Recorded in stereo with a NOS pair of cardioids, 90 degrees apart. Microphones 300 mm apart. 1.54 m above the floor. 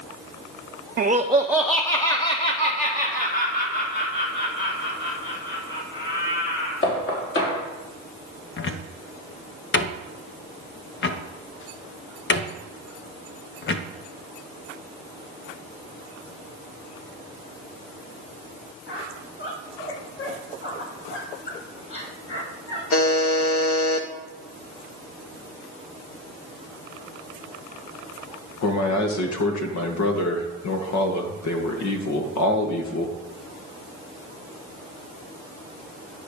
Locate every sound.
1.0 s laughter: 35° right, 0.6 m; by 6.7 s 40° left, 3.5 m
6.8 s knocking: 45° left, 3.5 m
8.6 s a cupboard door: 40° left, 0.9 m
18.9 s a squeak: 45° left, 3.5 m
22.9 s a buzzer: 50° left, 1.3 m
28.6 s a man speaking: 65° left, 1.6 m